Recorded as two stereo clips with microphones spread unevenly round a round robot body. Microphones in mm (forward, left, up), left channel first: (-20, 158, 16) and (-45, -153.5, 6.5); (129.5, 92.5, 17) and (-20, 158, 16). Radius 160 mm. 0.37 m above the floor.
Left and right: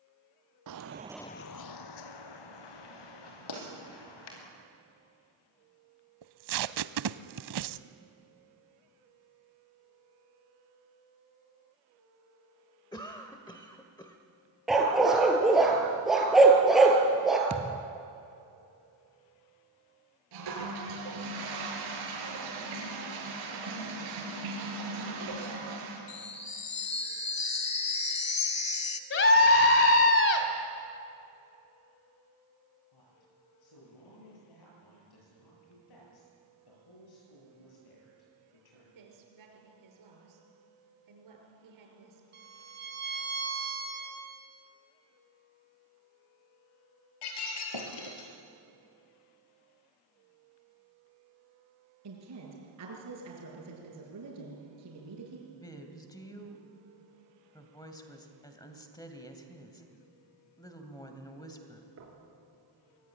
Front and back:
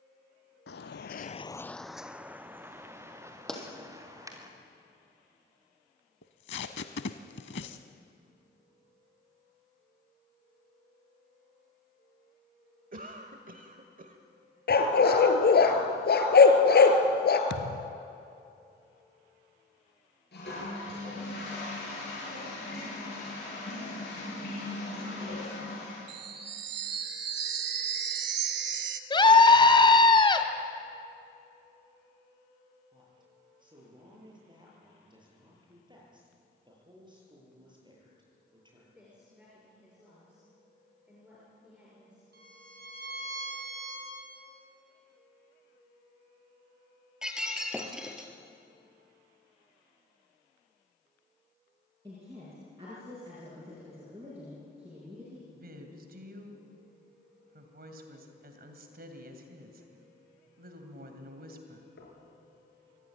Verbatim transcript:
So long as that one does not confess, the whole school was spared, returns. This right in his vase, and what he had missed. In Kent, abacus as represented as a religion came immediately. Bibbs, do you... Her voice was as unsteady as his, little more than a whisper.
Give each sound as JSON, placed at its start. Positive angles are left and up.
{"t": 0.7, "sound": "footsteps", "azimuth_deg": -55, "distance_m": 1.0}
{"t": 3.5, "sound": "a pop", "azimuth_deg": 65, "distance_m": 5.0}
{"t": 6.2, "sound": "tape being pulled", "azimuth_deg": -60, "distance_m": 0.6}
{"t": 12.9, "sound": "a cough", "azimuth_deg": 160, "distance_m": 1.1}
{"t": 14.7, "sound": "a dog barking", "azimuth_deg": -5, "distance_m": 2.5}
{"t": 17.5, "sound": "a thud", "azimuth_deg": -25, "distance_m": 0.8}
{"t": 20.3, "sound": "a toilet flushing", "azimuth_deg": -75, "distance_m": 7.5}
{"t": 26.1, "sound": "a chime", "azimuth_deg": 155, "distance_m": 1.3}
{"t": 29.1, "sound": "a scream", "azimuth_deg": 35, "distance_m": 2.5}
{"t": 32.9, "sound": "a woman speaking", "azimuth_deg": 95, "distance_m": 9.5}
{"t": 39.0, "sound": "a woman speaking", "azimuth_deg": -115, "distance_m": 6.5}
{"t": 42.3, "sound": "a violin", "azimuth_deg": -150, "distance_m": 3.5}
{"t": 47.2, "sound": "breaking glass", "azimuth_deg": 70, "distance_m": 3.0}
{"t": 52.0, "sound": "a woman speaking", "azimuth_deg": -125, "distance_m": 5.5}
{"t": 55.5, "sound": "a woman speaking", "azimuth_deg": 165, "distance_m": 2.5}
{"t": 62.0, "sound": "knocking", "azimuth_deg": -45, "distance_m": 3.5}